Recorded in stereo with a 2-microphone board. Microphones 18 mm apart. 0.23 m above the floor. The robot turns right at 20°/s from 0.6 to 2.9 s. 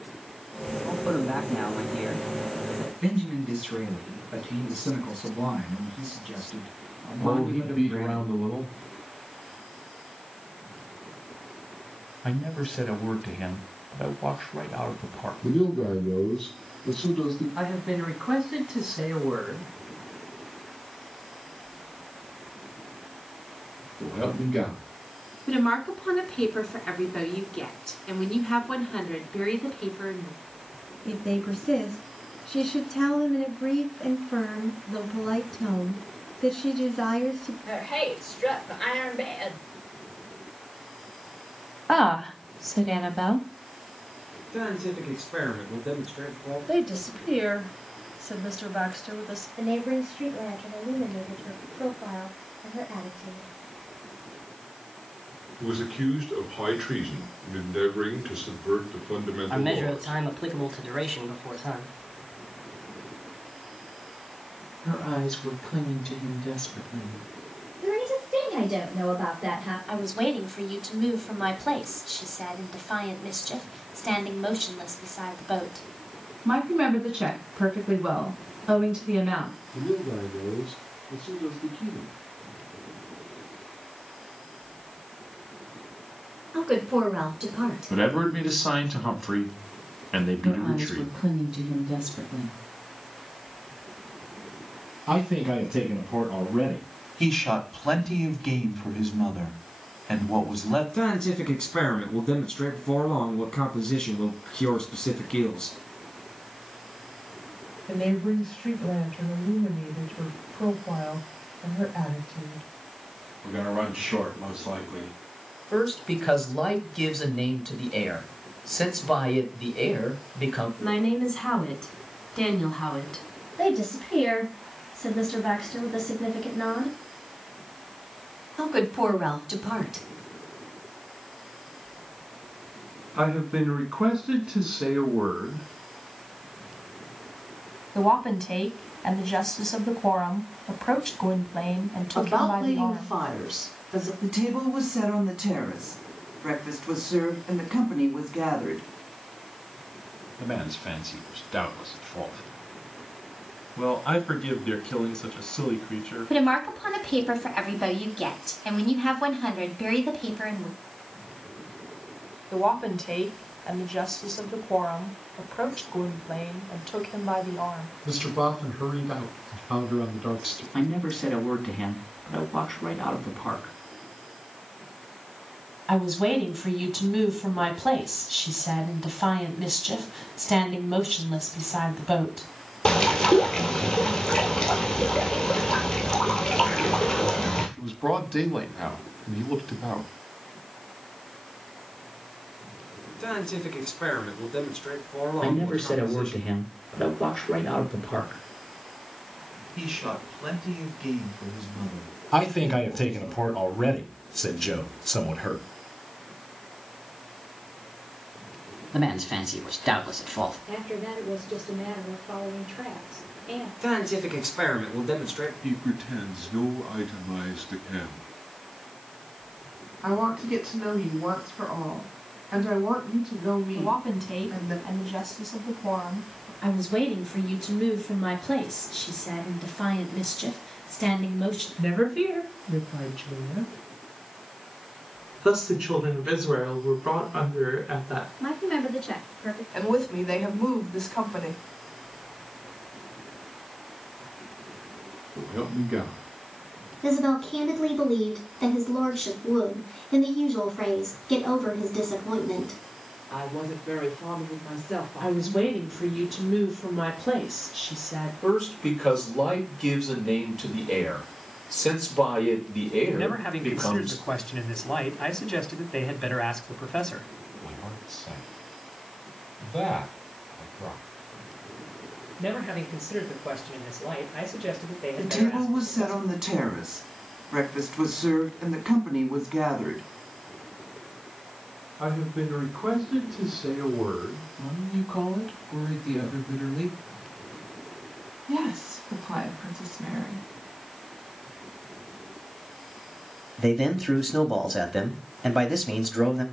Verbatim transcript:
I'll put him back now, my dear. Benjamin Disraeli, but he was cynical sublime, and he suggested a monument of beat around a little. I never said a word to him, but I walked right out of the park. The new guy knows, but so does the... I have been requested to say a word. Well, help me God. Put a mark upon a paper for every bow you get, and when you have one hundred, bury the paper in wood. If they persist, she should tell them in a brief and firm, though polite tone, that she desires to... Her hate struck the iron bed. Ah, said Annabelle. Scientific experiment will demonstrate fault. They disappear, said Mister Baxter with us. The neighboring street lantern illuminated her profile and her attitude. Who was accused of high treason in endeavoring to subvert the fundamental Our measure laws. Of time applicable to duration before time. Her eyes were clinging to him desperately. There ain't a thing I don't know about that, huh? I was waiting for you to move from my place, she said in defiant mischief, standing motionless beside the boat. Mike remembered the check perfectly well, owing to the amount. The real guy knows, and so does the keeper. How could poor Ralph depart? But Edward made a sign to Humphrey, and they beat a retreat. Her eyes were clinging to him desperately. I think I have taken a part already. He shot plenty of game for his mother, and what was left... Scientific experiment will demonstrate before long what composition will cure specific ills. The neighboring street lantern illuminated her profile and her attitude. We're going to run short, most likely. First, because light gives a name to the air, since by it the air becomes... My name is Howitt, Daniel Howitt. They disappear, said Mister Baxter with a significant nod. How could poor Ralph depart? I have been requested to say a word. The wapentake and the justice of the quorum approached Gwynplaine and took About him by the arm. About fires. As the table was set on the terrace, breakfast was served and the company was gathered. The man's fancy was doubtless at fault. Well, I forgive their killing such a silly creature. Put a mark upon a paper for every bow you get, and when you have one hundred, bury the paper in wood. The wapentake and the justice of the quorum approached Gwynplaine and took him by the arm. Mister Boffin hurried out and found her on the dark street. I never said a word to him, but I walked right out of the park. I was waiting for you to move from my place, she said in defiant mischief, standing motionless beside the boat. It was broad daylight now, and he looked about. Scientific experiment will demonstrate for long. I never said a word to him, but I walked right out of the park. He shot plenty of game for his mother. I think I have taken a part already, said Joe, somewhat hurt. The man's fancy was doubtless at fault. After that, it was just a matter of following tracks. And scientific experiment will demonstrate... He pretends no itemized account. I want to get to know you once for all, and I want you to know me. The wapentake and the, and the justice of the quorum. I was waiting for you to move from my place, she said in defiant mischief, standing motion. Never fear, replied Julia. Thus the children of Israel were brought under at that. Mike remembered the check. Perfect. And with me they have moved this company. So help me God. Isabel candidly believed that his lordship would, in the usual phrase, get over his disappointment. I wasn't very fond of it myself. I was waiting for you to move from my place, she said. First, because light gives a name to the air. Since by it the air Never having becomes... considered the question in this light, I suggested that they had better ask the professor. My heart sank. That I cried. Never having considered the question in this light, I suggested that they had better ask the professor. The table was set on the terrace. Breakfast was served and the company was gathered. I have been requested to say a word. Fun, you call it? Worried the other bitterly. Yes, replied Princess Mary. They then threw snowballs at them, and by this means drove them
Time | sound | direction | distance
0.8 | a man speaking | 15° right (ahead or behind) | 1.3 m
3.0 | a man speaking | 30° right (ahead or behind) | 2.5 m
7.2 | a man speaking | centre (ahead or behind) | 1.0 m
12.2 | a man speaking | 10° left (ahead or behind) | 1.2 m
15.4 | a man speaking | 20° left (ahead or behind) | 2.5 m
17.6 | a man speaking | 40° right (ahead or behind) | 2 m
24.0 | a man speaking | 5° left (ahead or behind) | 3.5 m
25.5 | a woman speaking | 25° left (ahead or behind) | 2 m
31.1 | a woman speaking | 10° left (ahead or behind) | 2 m
37.6 | a woman speaking | 5° left (ahead or behind) | 4.5 m
41.9 | a woman speaking | centre (ahead or behind) | 1.0 m
44.5 | a man speaking | 30° right (ahead or behind) | 1.9 m
46.7 | a woman speaking | 15° right (ahead or behind) | 1.0 m
49.6 | a woman speaking | 75° right (ahead or behind) | 4 m
55.6 | a man speaking | 35° right (ahead or behind) | 3 m
59.5 | a man speaking | 20° right (ahead or behind) | 1.3 m
64.8 | a woman speaking | 15° left (ahead or behind) | 2.5 m
67.8 | a woman speaking | 50° right (ahead or behind) | 3.5 m
69.9 | a woman speaking | 5° right (ahead or behind) | 1.0 m
76.5 | a woman speaking | 55° right (ahead or behind) | 2.5 m
79.7 | a man speaking | 20° left (ahead or behind) | 2.5 m
86.5 | a woman speaking | 35° right (ahead or behind) | 2 m
87.9 | a man speaking | 10° right (ahead or behind) | 1.8 m
90.4 | a woman speaking | 60° right (ahead or behind) | 2 m
95.1 | a man speaking | 35° right (ahead or behind) | 1.3 m
97.2 | a man speaking | 15° left (ahead or behind) | 1.5 m
100.9 | a man speaking | 50° left (ahead or behind) | 1.7 m
107.9 | a woman speaking | 5° left (ahead or behind) | 4.5 m
113.4 | a man speaking | 40° right (ahead or behind) | 2 m
115.7 | a man speaking | 20° left (ahead or behind) | 1.3 m
120.8 | a woman speaking | 35° left (ahead or behind) | 2 m
123.6 | a woman speaking | 5° left (ahead or behind) | 1.9 m
128.6 | a woman speaking | 20° right (ahead or behind) | 1.5 m
133.2 | a man speaking | 60° right (ahead or behind) | 2 m
137.9 | a woman speaking | 25° left (ahead or behind) | 1.2 m
142.2 | a woman speaking | 40° right (ahead or behind) | 2 m
144.2 | a woman speaking | 50° right (ahead or behind) | 2 m
150.4 | a man speaking | 15° right (ahead or behind) | 1.3 m
153.8 | a man speaking | 45° left (ahead or behind) | 1.9 m
156.3 | a woman speaking | 5° left (ahead or behind) | 1.8 m
162.5 | a woman speaking | 25° left (ahead or behind) | 1.1 m
168.1 | a man speaking | 30° right (ahead or behind) | 2 m
170.7 | a man speaking | 10° left (ahead or behind) | 2 m
175.9 | a woman speaking | 15° right (ahead or behind) | 2.0 m
182.8 | a bird | 45° left (ahead or behind) | 1.8 m
187.8 | a man speaking | 10° left (ahead or behind) | 1.1 m
193.2 | a man speaking | 35° left (ahead or behind) | 2 m
195.4 | a man speaking | 25° left (ahead or behind) | 3.5 m
199.8 | a man speaking | 40° right (ahead or behind) | 3 m
202.3 | a man speaking | 20° left (ahead or behind) | 1.0 m
208.9 | a man speaking | 30° right (ahead or behind) | 1.3 m
210.7 | a woman speaking | 65° right (ahead or behind) | 3.5 m
213.8 | a man speaking | 35° right (ahead or behind) | 2 m
215.6 | a man speaking | 35° right (ahead or behind) | 1.1 m
220.0 | a woman speaking | 50° right (ahead or behind) | 2.5 m
223.8 | a woman speaking | 5° left (ahead or behind) | 1.6 m
226.6 | a woman speaking | 10° left (ahead or behind) | 4 m
231.8 | a woman speaking | 5° right (ahead or behind) | 3 m
235.4 | a woman speaking | 45° right (ahead or behind) | 3 m
238.4 | a woman speaking | 30° left (ahead or behind) | 2.5 m
239.7 | a woman speaking | 25° left (ahead or behind) | 1.6 m
245.3 | a man speaking | 70° right (ahead or behind) | 2.5 m
247.0 | a woman speaking | 20° left (ahead or behind) | 2 m
253.3 | a woman speaking | 10° left (ahead or behind) | 4 m
255.2 | a woman speaking | centre (ahead or behind) | 2.5 m
258.4 | a man speaking | centre (ahead or behind) | 4 m
263.1 | a man speaking | 30° left (ahead or behind) | 1.1 m
267.6 | a man speaking | 5° left (ahead or behind) | 4.5 m
272.4 | a man speaking | 15° right (ahead or behind) | 3.5 m
275.2 | a woman speaking | 40° right (ahead or behind) | 1.6 m
282.0 | a man speaking | 35° right (ahead or behind) | 1.8 m
284.6 | a woman speaking | 5° right (ahead or behind) | 1.4 m
288.5 | a woman speaking | 45° right (ahead or behind) | 2.0 m
293.6 | a man speaking | 10° right (ahead or behind) | 0.9 m